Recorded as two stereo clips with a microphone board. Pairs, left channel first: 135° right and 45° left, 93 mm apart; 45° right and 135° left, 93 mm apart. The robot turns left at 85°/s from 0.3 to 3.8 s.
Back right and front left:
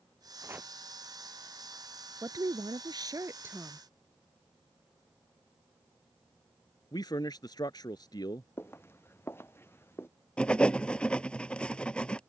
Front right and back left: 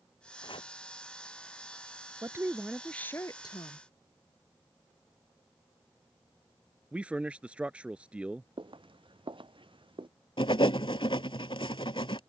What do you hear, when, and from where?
0.4 s chopping: 10° right; by 0.7 s 35° right
2.2 s a woman speaking: 90° left; by 3.9 s 45° right
6.9 s a man speaking: 150° right
8.6 s footsteps: 160° left
10.4 s writing: 55° right